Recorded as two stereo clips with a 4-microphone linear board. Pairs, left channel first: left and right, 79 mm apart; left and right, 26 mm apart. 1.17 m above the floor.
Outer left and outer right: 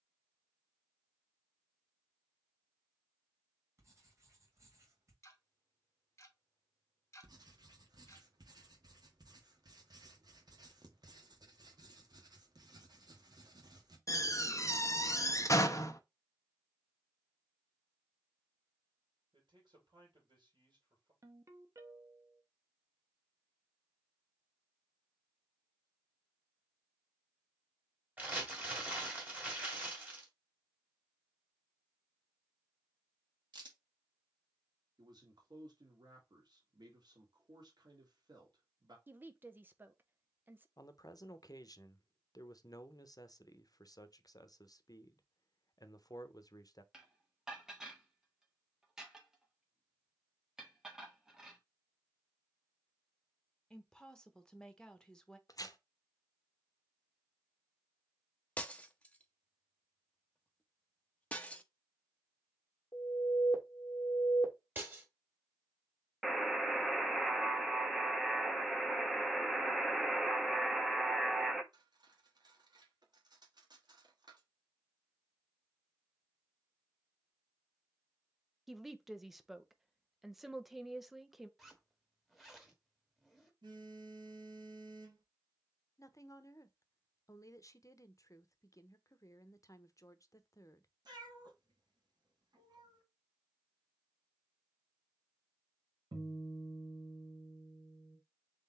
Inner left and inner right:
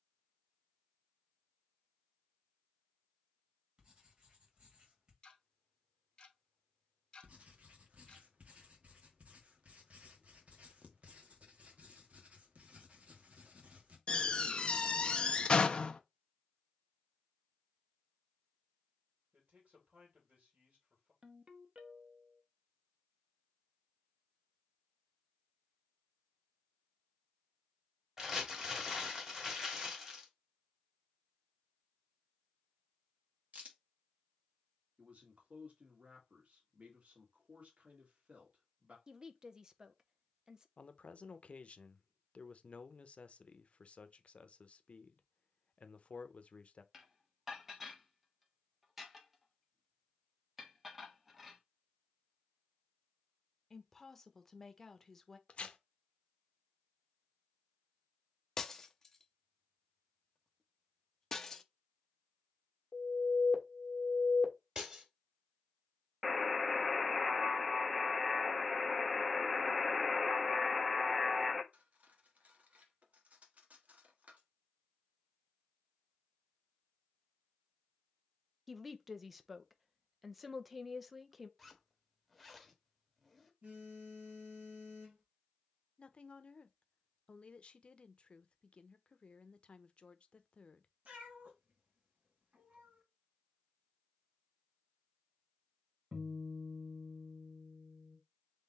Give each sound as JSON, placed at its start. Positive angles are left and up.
{"t": 3.8, "sound": "writing", "side_deg": -35, "distance_m": 2.0}
{"t": 5.2, "sound": "ticking", "side_deg": 35, "distance_m": 1.0}
{"t": 7.2, "sound": "writing", "side_deg": -55, "distance_m": 1.3}
{"t": 14.1, "sound": "a door slam", "side_deg": 40, "distance_m": 0.6}
{"t": 19.3, "sound": "a man speaking", "side_deg": -75, "distance_m": 2.5}
{"t": 21.2, "sound": "a ringtone", "side_deg": -35, "distance_m": 0.9}
{"t": 28.2, "sound": "crumpling", "side_deg": -20, "distance_m": 2.0}
{"t": 33.5, "sound": "a crack", "side_deg": -75, "distance_m": 1.7}
{"t": 35.0, "sound": "a man speaking", "side_deg": -60, "distance_m": 1.7}
{"t": 39.1, "sound": "a woman speaking", "side_deg": -25, "distance_m": 0.7}
{"t": 40.8, "sound": "a man speaking", "side_deg": 50, "distance_m": 0.7}
{"t": 46.9, "sound": "dishes clattering", "side_deg": -5, "distance_m": 1.2}
{"t": 53.7, "sound": "a woman speaking", "side_deg": 10, "distance_m": 0.8}
{"t": 55.5, "sound": "tearing paper", "side_deg": 45, "distance_m": 0.7}
{"t": 58.6, "sound": "breaking glass", "side_deg": 15, "distance_m": 0.6}
{"t": 62.9, "sound": "an alarm", "side_deg": 35, "distance_m": 1.6}
{"t": 64.8, "sound": "breaking glass", "side_deg": -25, "distance_m": 1.9}
{"t": 66.2, "sound": "a buzzer", "side_deg": 0, "distance_m": 0.7}
{"t": 71.7, "sound": "cutlery clinking", "side_deg": -60, "distance_m": 1.2}
{"t": 78.7, "sound": "a woman speaking", "side_deg": 0, "distance_m": 0.6}
{"t": 81.6, "sound": "a zipper", "side_deg": -5, "distance_m": 1.1}
{"t": 83.6, "sound": "a phone buzzing", "side_deg": -65, "distance_m": 2.0}
{"t": 86.0, "sound": "a woman speaking", "side_deg": 40, "distance_m": 0.7}
{"t": 91.0, "sound": "a cat meowing", "side_deg": -65, "distance_m": 2.0}
{"t": 96.1, "sound": "a guitar", "side_deg": -80, "distance_m": 2.5}